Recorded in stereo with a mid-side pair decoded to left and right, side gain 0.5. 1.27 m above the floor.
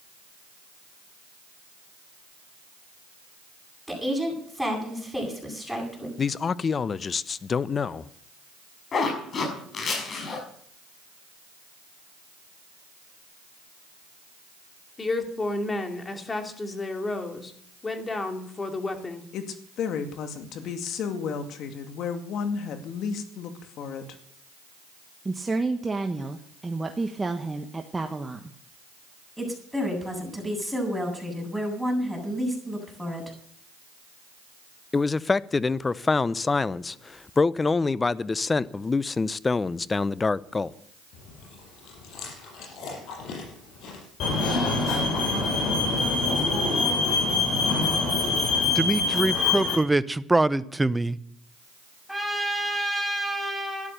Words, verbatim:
The agent said his face was striped with... These archaeologists don't know. The Earthborn men, as fast as they arose, went down before the weapon. It's very pleasant to be so well treated where one had least looked for it. Concerning Daniel and what befell him at Babylon. It's very pleasant to be so well treated where one had least looked for it. It was effected in profound silence, broken only by the descent of loosened stones down the dark gulf. Dmitri Prokofiev brought it to me.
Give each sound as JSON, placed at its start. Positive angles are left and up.
{"t": 3.9, "sound": "a woman speaking", "azimuth_deg": 0, "distance_m": 9.5}
{"t": 6.2, "sound": "a man speaking", "azimuth_deg": 40, "distance_m": 0.7}
{"t": 8.9, "sound": "a zipper", "azimuth_deg": 45, "distance_m": 6.0}
{"t": 15.0, "sound": "a woman speaking", "azimuth_deg": 25, "distance_m": 3.0}
{"t": 19.3, "sound": "a woman speaking", "azimuth_deg": 65, "distance_m": 2.0}
{"t": 25.2, "sound": "a woman speaking", "azimuth_deg": -15, "distance_m": 1.2}
{"t": 29.4, "sound": "a woman speaking", "azimuth_deg": 0, "distance_m": 8.0}
{"t": 34.9, "sound": "a man speaking", "azimuth_deg": 25, "distance_m": 0.6}
{"t": 41.1, "sound": "chewing", "azimuth_deg": 70, "distance_m": 6.5}
{"t": 44.2, "sound": "a fire alarm", "azimuth_deg": 65, "distance_m": 8.0}
{"t": 48.8, "sound": "a man speaking", "azimuth_deg": -10, "distance_m": 0.6}
{"t": 52.1, "sound": "a trumpet", "azimuth_deg": 0, "distance_m": 5.0}